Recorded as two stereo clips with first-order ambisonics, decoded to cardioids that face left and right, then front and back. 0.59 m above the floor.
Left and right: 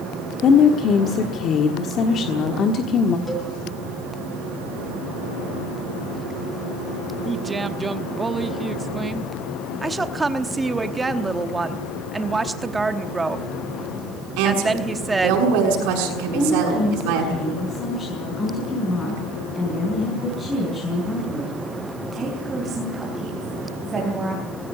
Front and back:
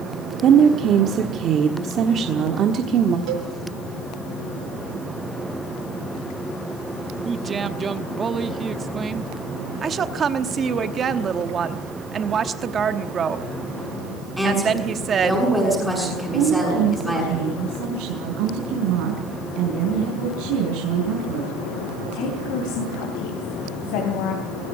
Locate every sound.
0.4 s a woman speaking: 130° left, 1.4 m
3.3 s a cowbell: 170° left, 5.5 m
7.2 s a man speaking: 150° right, 0.9 m
9.8 s a woman speaking: 160° right, 1.0 m
14.4 s a woman speaking: 90° right, 6.5 m
16.3 s a woman speaking: 160° left, 5 m
22.1 s a woman speaking: 10° right, 3 m